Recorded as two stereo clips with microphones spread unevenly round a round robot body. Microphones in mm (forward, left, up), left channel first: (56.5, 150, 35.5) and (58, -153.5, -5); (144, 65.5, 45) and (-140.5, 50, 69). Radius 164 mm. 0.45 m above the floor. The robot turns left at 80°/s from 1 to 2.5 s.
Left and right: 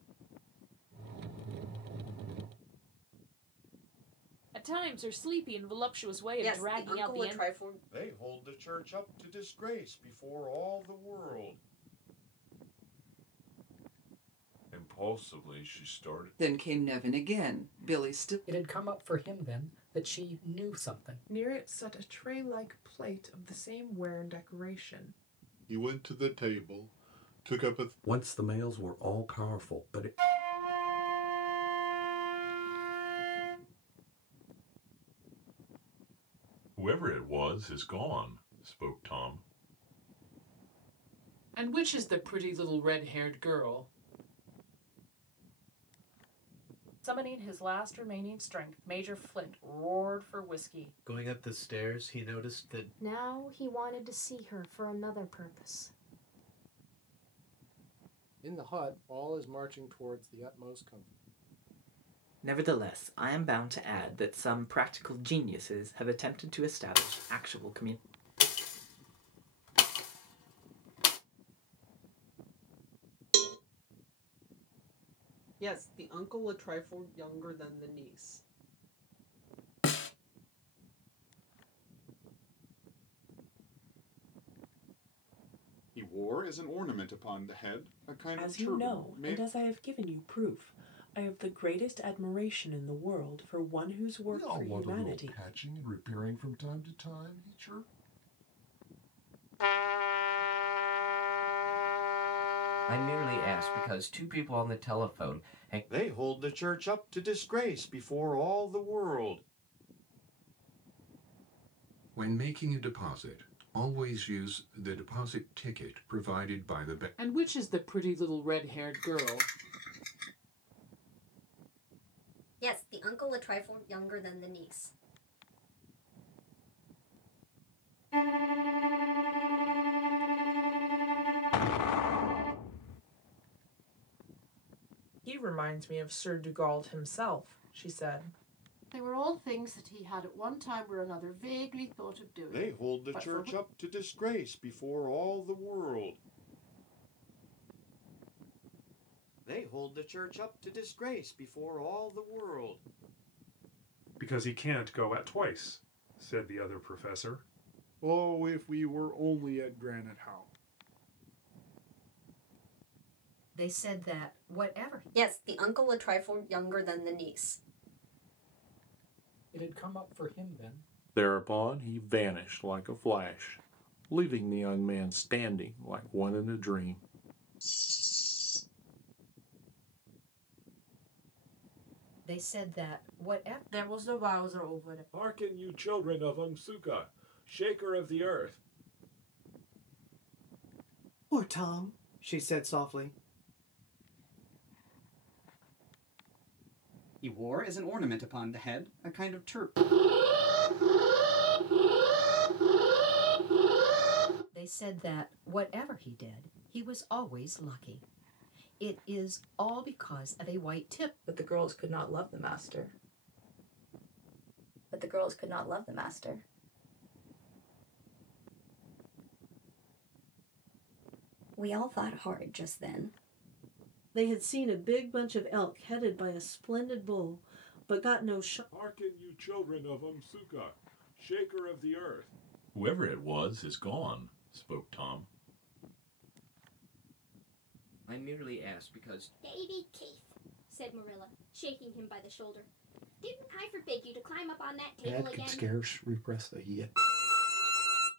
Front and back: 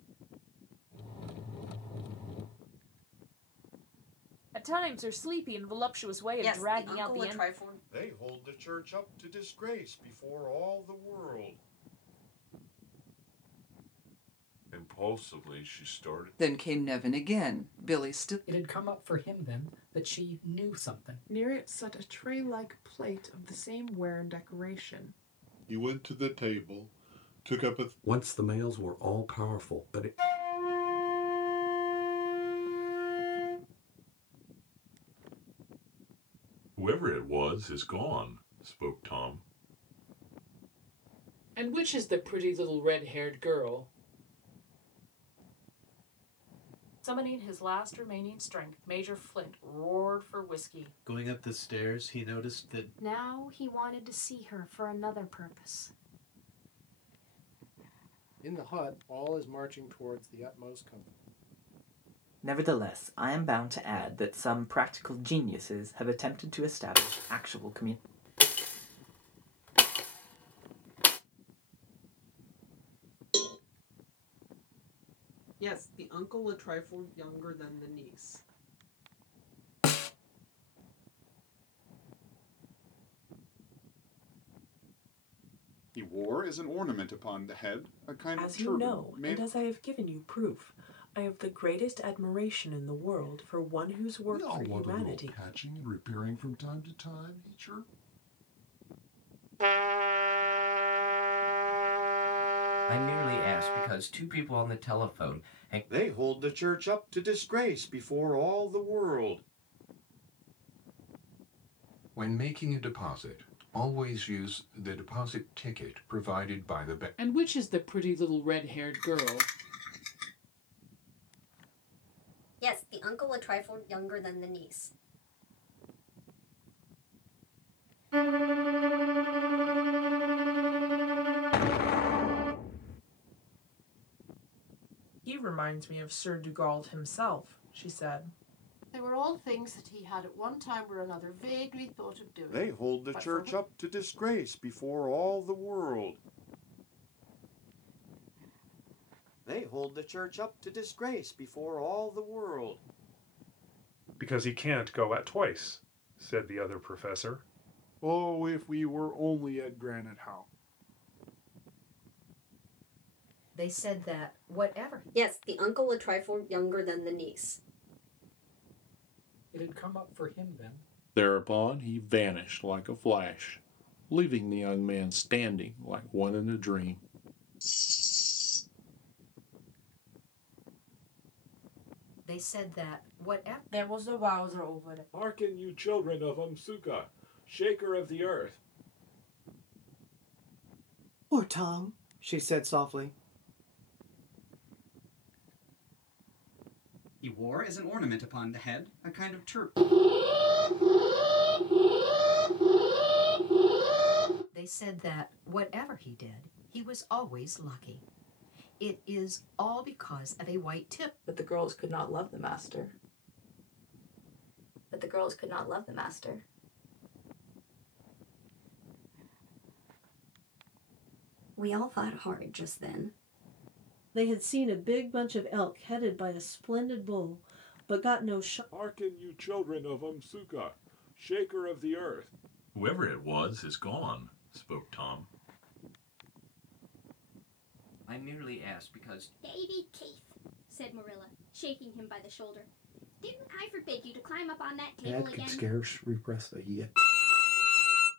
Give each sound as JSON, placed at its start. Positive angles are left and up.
{"t": 4.5, "sound": "a woman speaking", "azimuth_deg": -100, "distance_m": 0.8}
{"t": 6.4, "sound": "a woman speaking", "azimuth_deg": 25, "distance_m": 3.0}
{"t": 7.9, "sound": "a man speaking", "azimuth_deg": 15, "distance_m": 2.5}
{"t": 14.7, "sound": "a man speaking", "azimuth_deg": 20, "distance_m": 2.5}
{"t": 16.4, "sound": "a woman speaking", "azimuth_deg": -75, "distance_m": 1.3}
{"t": 18.5, "sound": "a man speaking", "azimuth_deg": -5, "distance_m": 2.5}
{"t": 21.3, "sound": "a woman speaking", "azimuth_deg": 40, "distance_m": 2.5}
{"t": 25.7, "sound": "a man speaking", "azimuth_deg": -120, "distance_m": 1.0}
{"t": 28.1, "sound": "a man speaking", "azimuth_deg": 40, "distance_m": 1.9}
{"t": 30.2, "sound": "a flute", "azimuth_deg": -55, "distance_m": 0.8}
{"t": 36.8, "sound": "a man speaking", "azimuth_deg": -170, "distance_m": 1.5}
{"t": 41.6, "sound": "a woman speaking", "azimuth_deg": -110, "distance_m": 1.6}
{"t": 47.0, "sound": "a woman speaking", "azimuth_deg": -10, "distance_m": 2.5}
{"t": 51.1, "sound": "a man speaking", "azimuth_deg": 0, "distance_m": 2.5}
{"t": 53.0, "sound": "a woman speaking", "azimuth_deg": 5, "distance_m": 1.8}
{"t": 58.4, "sound": "a man speaking", "azimuth_deg": -35, "distance_m": 1.0}
{"t": 62.4, "sound": "a man speaking", "azimuth_deg": -95, "distance_m": 1.3}
{"t": 67.0, "sound": "a pop", "azimuth_deg": 85, "distance_m": 0.8}
{"t": 73.3, "sound": "a cowbell", "azimuth_deg": -100, "distance_m": 0.7}
{"t": 75.6, "sound": "a woman speaking", "azimuth_deg": -5, "distance_m": 1.2}
{"t": 79.8, "sound": "a snare drum", "azimuth_deg": 40, "distance_m": 0.7}
{"t": 86.0, "sound": "a man speaking", "azimuth_deg": 25, "distance_m": 1.1}
{"t": 88.4, "sound": "a woman speaking", "azimuth_deg": 20, "distance_m": 2.5}
{"t": 94.3, "sound": "a man speaking", "azimuth_deg": 5, "distance_m": 3.0}
{"t": 99.6, "sound": "a trumpet", "azimuth_deg": 115, "distance_m": 0.7}
{"t": 102.9, "sound": "a man speaking", "azimuth_deg": -5, "distance_m": 3.5}
{"t": 105.9, "sound": "a man speaking", "azimuth_deg": -165, "distance_m": 1.4}
{"t": 112.2, "sound": "a man speaking", "azimuth_deg": -75, "distance_m": 1.6}
{"t": 117.2, "sound": "a woman speaking", "azimuth_deg": 5, "distance_m": 1.0}
{"t": 118.9, "sound": "a rattle", "azimuth_deg": 30, "distance_m": 2.5}
{"t": 122.6, "sound": "a woman speaking", "azimuth_deg": 30, "distance_m": 2.0}
{"t": 128.1, "sound": "a violin", "azimuth_deg": 165, "distance_m": 2.0}
{"t": 131.5, "sound": "an explosion", "azimuth_deg": 60, "distance_m": 0.5}
{"t": 135.3, "sound": "a woman speaking", "azimuth_deg": 0, "distance_m": 2.0}
{"t": 138.9, "sound": "a woman speaking", "azimuth_deg": -5, "distance_m": 3.0}
{"t": 142.5, "sound": "a man speaking", "azimuth_deg": 50, "distance_m": 0.7}
{"t": 149.5, "sound": "a man speaking", "azimuth_deg": 55, "distance_m": 1.0}
{"t": 154.2, "sound": "a man speaking", "azimuth_deg": 90, "distance_m": 1.2}
{"t": 158.0, "sound": "a man speaking", "azimuth_deg": -80, "distance_m": 0.8}
{"t": 163.6, "sound": "a woman speaking", "azimuth_deg": -95, "distance_m": 1.5}
{"t": 165.2, "sound": "a woman speaking", "azimuth_deg": -110, "distance_m": 1.4}
{"t": 169.5, "sound": "a man speaking", "azimuth_deg": 15, "distance_m": 2.5}
{"t": 171.2, "sound": "a man speaking", "azimuth_deg": 0, "distance_m": 0.8}
{"t": 177.6, "sound": "a rattle", "azimuth_deg": 20, "distance_m": 0.9}
{"t": 182.2, "sound": "a woman speaking", "azimuth_deg": -25, "distance_m": 1.9}
{"t": 183.7, "sound": "a woman speaking", "azimuth_deg": -90, "distance_m": 1.7}
{"t": 185.1, "sound": "a man speaking", "azimuth_deg": -35, "distance_m": 1.6}
{"t": 191.3, "sound": "a man speaking", "azimuth_deg": 145, "distance_m": 1.1}
{"t": 197.2, "sound": "a man speaking", "azimuth_deg": -10, "distance_m": 3.0}
{"t": 199.8, "sound": "an alarm", "azimuth_deg": -100, "distance_m": 0.7}
{"t": 204.5, "sound": "a woman speaking", "azimuth_deg": 15, "distance_m": 2.0}
{"t": 211.3, "sound": "a woman speaking", "azimuth_deg": -45, "distance_m": 1.5}
{"t": 214.9, "sound": "a woman speaking", "azimuth_deg": -15, "distance_m": 2.0}
{"t": 221.6, "sound": "a woman speaking", "azimuth_deg": -145, "distance_m": 1.3}
{"t": 224.2, "sound": "a woman speaking", "azimuth_deg": -120, "distance_m": 1.0}
{"t": 228.7, "sound": "a man speaking", "azimuth_deg": 85, "distance_m": 0.8}
{"t": 232.8, "sound": "a man speaking", "azimuth_deg": -20, "distance_m": 2.5}
{"t": 238.1, "sound": "a man speaking", "azimuth_deg": 30, "distance_m": 2.5}
{"t": 239.4, "sound": "a woman speaking", "azimuth_deg": 15, "distance_m": 1.3}
{"t": 245.0, "sound": "a man speaking", "azimuth_deg": -95, "distance_m": 0.9}
{"t": 247.0, "sound": "a violin", "azimuth_deg": -15, "distance_m": 0.9}